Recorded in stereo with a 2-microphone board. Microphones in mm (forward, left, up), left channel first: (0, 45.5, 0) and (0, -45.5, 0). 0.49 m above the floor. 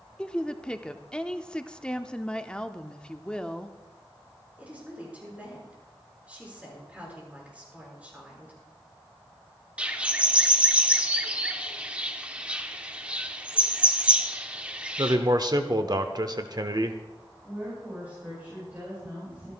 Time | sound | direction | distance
0.2 | a woman speaking | 10° left (ahead or behind) | 0.7 m
4.6 | a woman speaking | 15° right (ahead or behind) | 6.5 m
9.8 | a bird | 15° right (ahead or behind) | 1.2 m
15.0 | a man speaking | 50° right (ahead or behind) | 1.0 m
17.4 | a woman speaking | 20° right (ahead or behind) | 6.5 m